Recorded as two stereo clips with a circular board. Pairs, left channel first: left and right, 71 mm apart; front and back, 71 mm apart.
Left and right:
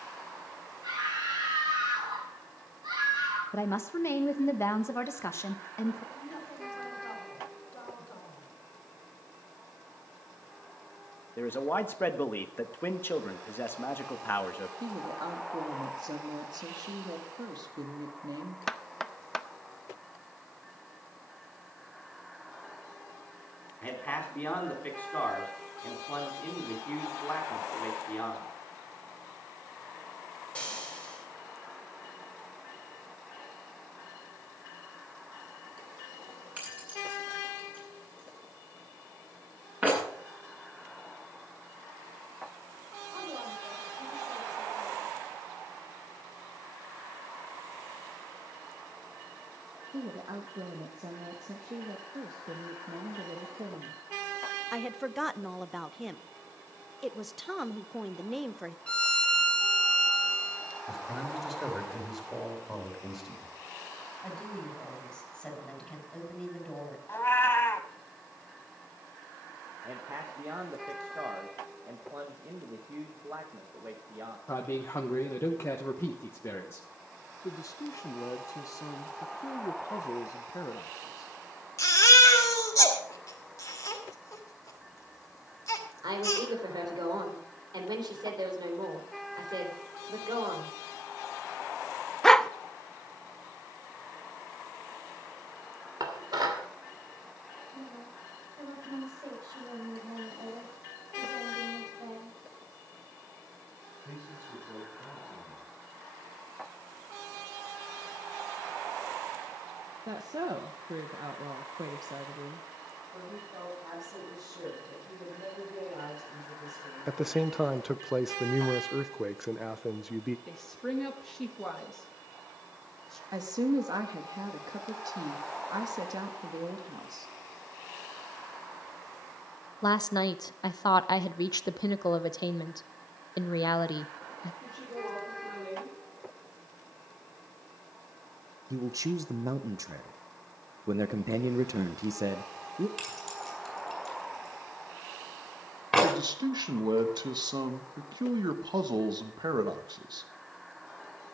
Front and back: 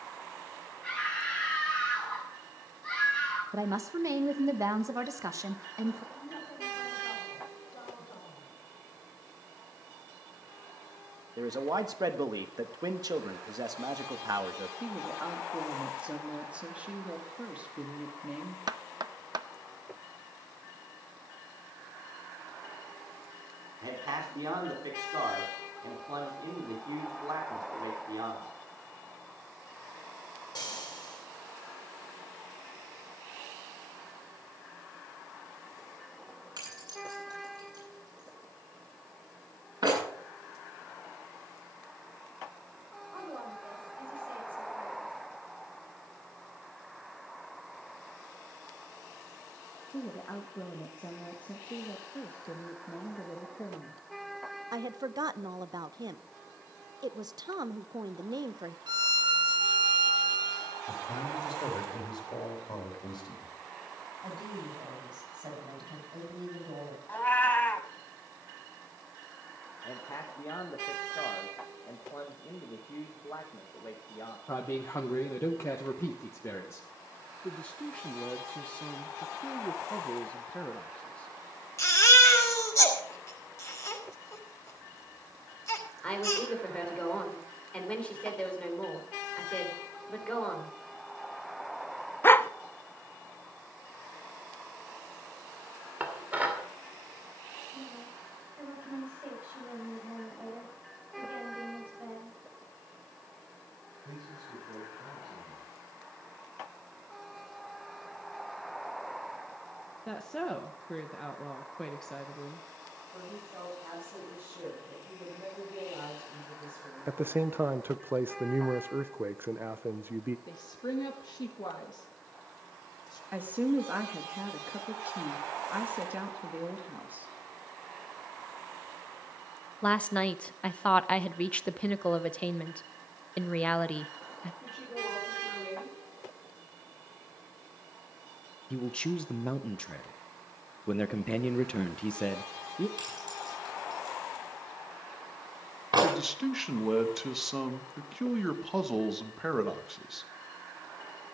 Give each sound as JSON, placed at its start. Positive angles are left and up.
{"t": 0.8, "sound": "a scream", "azimuth_deg": -75, "distance_m": 7.5}
{"t": 3.5, "sound": "a woman speaking", "azimuth_deg": 140, "distance_m": 1.2}
{"t": 6.1, "sound": "a woman speaking", "azimuth_deg": 25, "distance_m": 3.5}
{"t": 11.4, "sound": "a man speaking", "azimuth_deg": 150, "distance_m": 1.2}
{"t": 14.8, "sound": "a woman speaking", "azimuth_deg": -110, "distance_m": 2.0}
{"t": 18.7, "sound": "knocking", "azimuth_deg": 175, "distance_m": 0.6}
{"t": 23.8, "sound": "a man speaking", "azimuth_deg": 160, "distance_m": 4.0}
{"t": 30.6, "sound": "frying", "azimuth_deg": 15, "distance_m": 3.5}
{"t": 36.6, "sound": "keys jangling", "azimuth_deg": -160, "distance_m": 9.5}
{"t": 43.1, "sound": "a woman speaking", "azimuth_deg": -115, "distance_m": 6.0}
{"t": 49.9, "sound": "a woman speaking", "azimuth_deg": -65, "distance_m": 1.4}
{"t": 54.7, "sound": "a woman speaking", "azimuth_deg": 180, "distance_m": 0.6}
{"t": 58.9, "sound": "a violin", "azimuth_deg": 165, "distance_m": 1.4}
{"t": 60.9, "sound": "a man speaking", "azimuth_deg": 0, "distance_m": 3.5}
{"t": 64.2, "sound": "a woman speaking", "azimuth_deg": 170, "distance_m": 5.0}
{"t": 67.1, "sound": "a cat meowing", "azimuth_deg": 55, "distance_m": 1.2}
{"t": 69.8, "sound": "a man speaking", "azimuth_deg": -40, "distance_m": 1.5}
{"t": 74.5, "sound": "a man speaking", "azimuth_deg": 45, "distance_m": 1.1}
{"t": 77.4, "sound": "a man speaking", "azimuth_deg": 65, "distance_m": 0.8}
{"t": 81.8, "sound": "a baby crying", "azimuth_deg": 45, "distance_m": 2.5}
{"t": 86.0, "sound": "a woman speaking", "azimuth_deg": -75, "distance_m": 3.5}
{"t": 92.2, "sound": "a dog barking", "azimuth_deg": 15, "distance_m": 0.5}
{"t": 96.0, "sound": "dishes clattering", "azimuth_deg": -110, "distance_m": 2.5}
{"t": 97.7, "sound": "a woman speaking", "azimuth_deg": -115, "distance_m": 7.0}
{"t": 104.0, "sound": "a man speaking", "azimuth_deg": -155, "distance_m": 7.5}
{"t": 110.1, "sound": "a woman speaking", "azimuth_deg": -80, "distance_m": 1.0}
{"t": 113.1, "sound": "a woman speaking", "azimuth_deg": -120, "distance_m": 7.0}
{"t": 117.1, "sound": "a man speaking", "azimuth_deg": -170, "distance_m": 0.5}
{"t": 120.5, "sound": "a woman speaking", "azimuth_deg": 5, "distance_m": 1.6}
{"t": 123.3, "sound": "a woman speaking", "azimuth_deg": -115, "distance_m": 1.6}
{"t": 129.8, "sound": "a woman speaking", "azimuth_deg": 70, "distance_m": 0.6}
{"t": 134.6, "sound": "a woman speaking", "azimuth_deg": -95, "distance_m": 4.0}
{"t": 138.7, "sound": "a man speaking", "azimuth_deg": -70, "distance_m": 0.6}
{"t": 143.0, "sound": "keys jangling", "azimuth_deg": 180, "distance_m": 6.0}
{"t": 146.0, "sound": "a man speaking", "azimuth_deg": -95, "distance_m": 1.2}